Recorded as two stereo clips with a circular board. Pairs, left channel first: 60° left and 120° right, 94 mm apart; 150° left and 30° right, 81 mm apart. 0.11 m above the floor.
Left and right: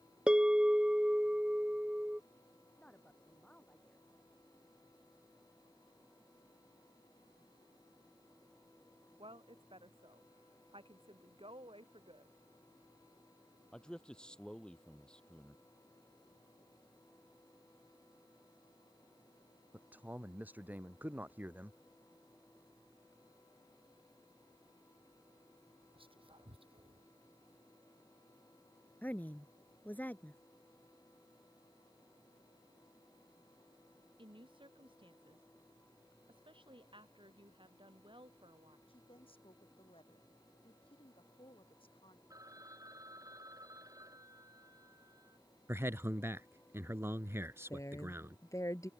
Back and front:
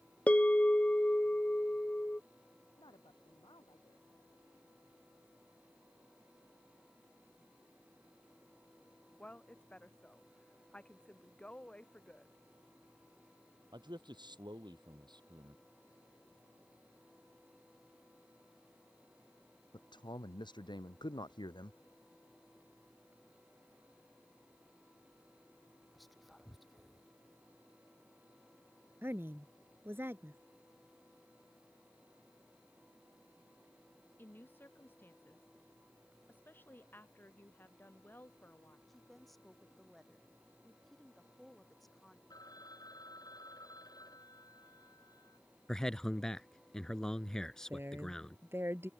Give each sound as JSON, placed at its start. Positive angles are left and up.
{"t": 0.3, "sound": "a bell", "azimuth_deg": 180}
{"t": 2.8, "sound": "a woman speaking", "azimuth_deg": 135}
{"t": 9.2, "sound": "a woman speaking", "azimuth_deg": -135}
{"t": 13.7, "sound": "a man speaking", "azimuth_deg": -20}
{"t": 19.7, "sound": "a man speaking", "azimuth_deg": 170}
{"t": 25.9, "sound": "whispering", "azimuth_deg": -120}
{"t": 29.0, "sound": "a woman speaking", "azimuth_deg": 5}
{"t": 34.2, "sound": "a woman speaking", "azimuth_deg": -145}
{"t": 38.9, "sound": "a woman speaking", "azimuth_deg": 60}
{"t": 42.3, "sound": "a phone ringing", "azimuth_deg": -170}
{"t": 45.7, "sound": "a man speaking", "azimuth_deg": -135}
{"t": 47.7, "sound": "a woman speaking", "azimuth_deg": 20}